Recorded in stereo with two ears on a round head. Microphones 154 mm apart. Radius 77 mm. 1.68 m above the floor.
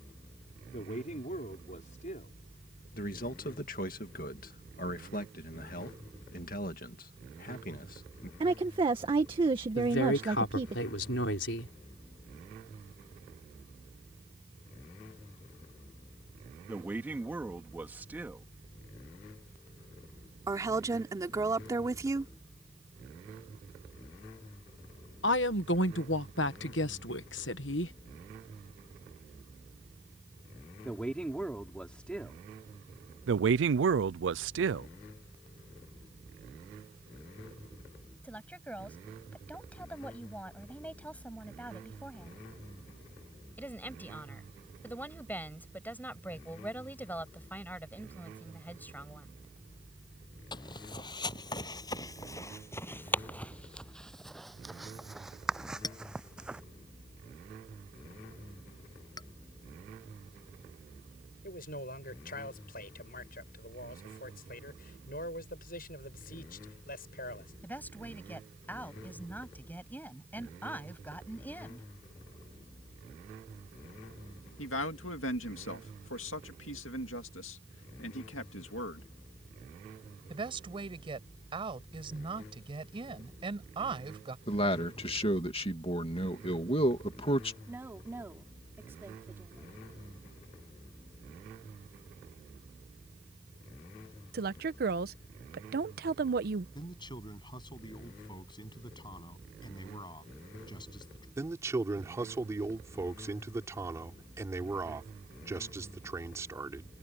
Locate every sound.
0.7 s a man speaking: 45° left (ahead or behind)
2.9 s a man speaking: 55° left (ahead or behind)
8.4 s a woman speaking: 30° right (ahead or behind)
9.8 s a woman speaking: 80° left
16.7 s a man speaking: 10° right (ahead or behind)
20.5 s a woman speaking: 20° right (ahead or behind)
25.2 s a woman speaking: 75° left (ahead or behind)
30.8 s a man speaking: 5° left (ahead or behind)
33.3 s a man speaking: 80° right
38.2 s a woman speaking: 10° left (ahead or behind)
43.6 s a woman speaking: 10° left (ahead or behind)
50.5 s footsteps: 25° left (ahead or behind); by 56.6 s 5° right (ahead or behind)
55.8 s a clink: 25° left (ahead or behind)
61.4 s a man speaking: 55° left (ahead or behind)
67.6 s a woman speaking: 10° left (ahead or behind)
74.6 s a man speaking: 90° left
80.3 s a woman speaking: 30° right (ahead or behind)
84.5 s a man speaking: 35° left (ahead or behind)
87.7 s a woman speaking: 15° right (ahead or behind)
94.3 s a woman speaking: 60° right (ahead or behind)
96.8 s a man speaking: 25° left (ahead or behind)
101.4 s a man speaking: 15° right (ahead or behind)